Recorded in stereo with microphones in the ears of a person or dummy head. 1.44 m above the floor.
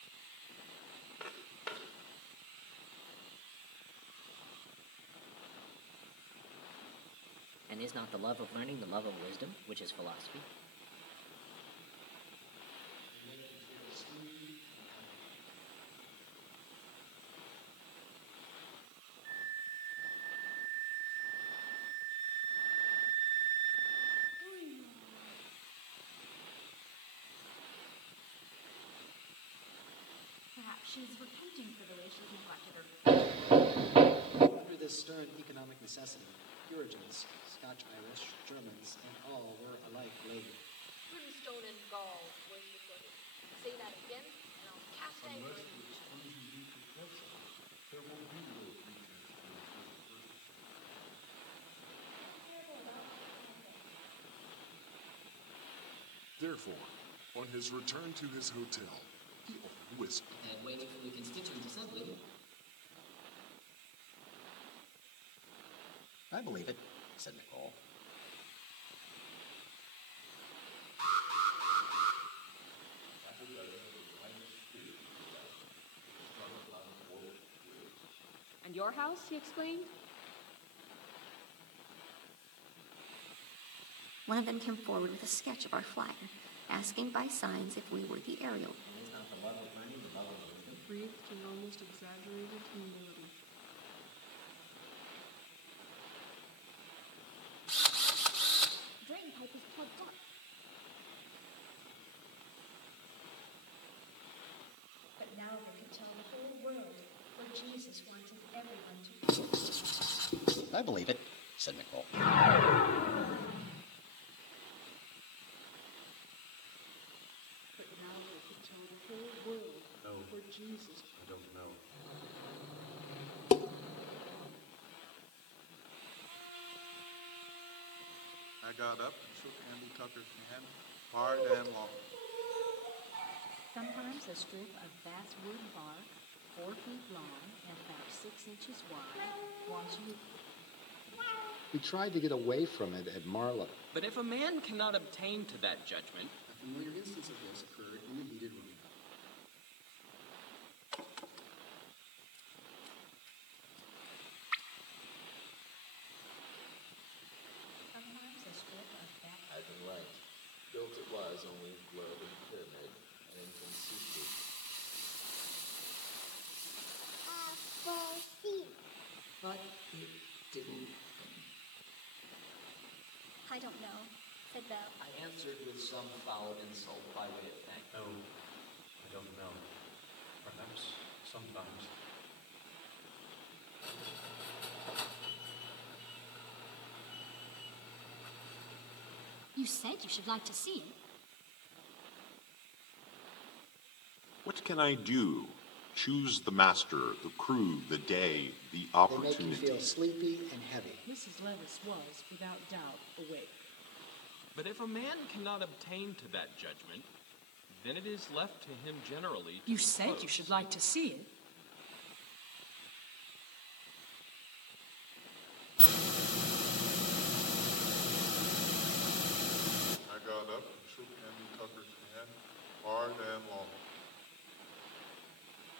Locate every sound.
1.2 s footsteps: 10° left (ahead or behind), 3.5 m
7.7 s a man speaking: 40° right (ahead or behind), 0.7 m
13.1 s a man speaking: 5° left (ahead or behind), 9.5 m
19.2 s a flute: 45° right (ahead or behind), 5.5 m
24.4 s a child speaking: 65° right (ahead or behind), 2 m
30.6 s a woman speaking: 35° left (ahead or behind), 3 m
33.1 s hammering: 30° right (ahead or behind), 0.6 m
34.6 s a man speaking: 40° right (ahead or behind), 2 m
41.1 s a woman speaking: 5° left (ahead or behind), 3 m
45.2 s a man speaking: 25° left (ahead or behind), 2.5 m
52.2 s a woman speaking: 20° right (ahead or behind), 9.5 m
56.4 s a man speaking: 75° right (ahead or behind), 0.8 m
60.3 s a man speaking: 55° right (ahead or behind), 8 m
66.3 s a man speaking: 45° left (ahead or behind), 1.2 m
71.0 s an alarm: 55° right (ahead or behind), 7.5 m
73.2 s a man speaking: 20° right (ahead or behind), 5.5 m
78.6 s a woman speaking: 35° left (ahead or behind), 0.7 m
84.3 s a woman speaking: 65° right (ahead or behind), 0.9 m
88.8 s a man speaking: 60° right (ahead or behind), 9.5 m
90.9 s a woman speaking: 75° right (ahead or behind), 2 m
97.7 s a drill: 10° left (ahead or behind), 2.5 m
99.0 s a woman speaking: 45° right (ahead or behind), 0.9 m
105.2 s a woman speaking: 50° right (ahead or behind), 8 m
109.2 s writing: 20° left (ahead or behind), 1.4 m
110.7 s a man speaking: 30° left (ahead or behind), 0.5 m
112.1 s a whoosh: 45° left (ahead or behind), 0.8 m
117.8 s a woman speaking: 40° right (ahead or behind), 1.8 m
120.0 s a man speaking: 35° right (ahead or behind), 4.5 m
121.9 s breathing: 15° left (ahead or behind), 4 m
123.5 s dishes clattering: 40° left (ahead or behind), 0.5 m
126.2 s a trumpet: 40° right (ahead or behind), 6.5 m
128.6 s a man speaking: 60° right (ahead or behind), 1.0 m
131.2 s laughter: 60° right (ahead or behind), 0.7 m
133.8 s a woman speaking: 20° right (ahead or behind), 1.7 m
139.2 s a cat meowing: 35° left (ahead or behind), 3 m
141.7 s a man speaking: 20° left (ahead or behind), 0.7 m
143.9 s a man speaking: 55° right (ahead or behind), 0.8 m
146.5 s a man speaking: 25° right (ahead or behind), 4 m
150.9 s a crack: 5° right (ahead or behind), 1.4 m
157.9 s a woman speaking: 20° left (ahead or behind), 5.5 m
159.5 s a man speaking: 40° left (ahead or behind), 4.5 m
163.3 s frying: 25° left (ahead or behind), 6 m
167.3 s singing: 35° left (ahead or behind), 0.8 m
169.4 s a woman speaking: 30° left (ahead or behind), 4.5 m
173.5 s a woman speaking: 50° right (ahead or behind), 1.7 m
175.0 s a man speaking: 25° left (ahead or behind), 4.5 m
177.9 s a man speaking: 10° left (ahead or behind), 6 m
183.8 s a squeak: 10° left (ahead or behind), 1.0 m
189.6 s a woman speaking: 80° right, 1.3 m
194.5 s a man speaking: 30° left (ahead or behind), 0.6 m
199.1 s a man speaking: 65° right (ahead or behind), 1.0 m
201.1 s a woman speaking: 45° right (ahead or behind), 0.8 m
204.6 s a man speaking: 70° left (ahead or behind), 0.8 m
209.7 s a woman speaking: 45° right (ahead or behind), 0.8 m
215.8 s a hiss: 40° left (ahead or behind), 1.4 m
220.1 s a man speaking: 10° left (ahead or behind), 3 m